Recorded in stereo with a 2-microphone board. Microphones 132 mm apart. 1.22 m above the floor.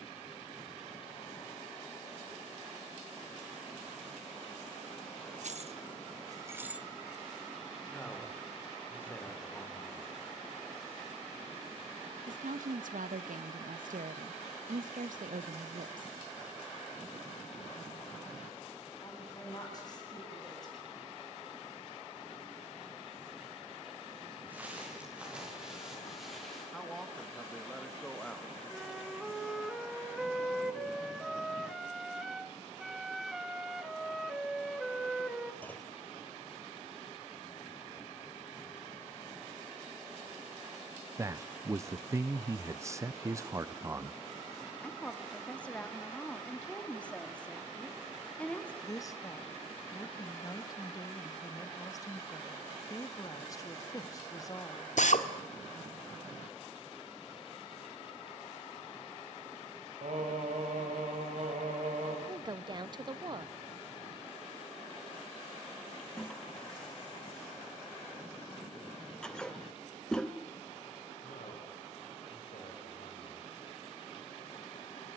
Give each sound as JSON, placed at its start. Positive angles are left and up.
{"t": 5.4, "sound": "keys jangling", "side_deg": -65, "distance_m": 0.7}
{"t": 7.8, "sound": "a man speaking", "side_deg": 15, "distance_m": 4.5}
{"t": 12.3, "sound": "a woman speaking", "side_deg": -85, "distance_m": 1.1}
{"t": 19.0, "sound": "a woman speaking", "side_deg": 30, "distance_m": 9.0}
{"t": 24.5, "sound": "footsteps", "side_deg": -15, "distance_m": 9.0}
{"t": 26.7, "sound": "a man speaking", "side_deg": 0, "distance_m": 1.3}
{"t": 28.7, "sound": "a flute", "side_deg": -5, "distance_m": 1.8}
{"t": 35.6, "sound": "a clunk", "side_deg": 10, "distance_m": 3.0}
{"t": 41.2, "sound": "a man speaking", "side_deg": -25, "distance_m": 0.5}
{"t": 44.8, "sound": "a woman speaking", "side_deg": 10, "distance_m": 2.5}
{"t": 48.8, "sound": "a woman speaking", "side_deg": 25, "distance_m": 1.5}
{"t": 55.0, "sound": "a drill", "side_deg": 65, "distance_m": 1.7}
{"t": 60.0, "sound": "singing", "side_deg": -65, "distance_m": 6.0}
{"t": 62.3, "sound": "a woman speaking", "side_deg": -35, "distance_m": 0.7}
{"t": 66.2, "sound": "a toilet flushing", "side_deg": 5, "distance_m": 1.5}
{"t": 71.2, "sound": "a man speaking", "side_deg": 75, "distance_m": 5.5}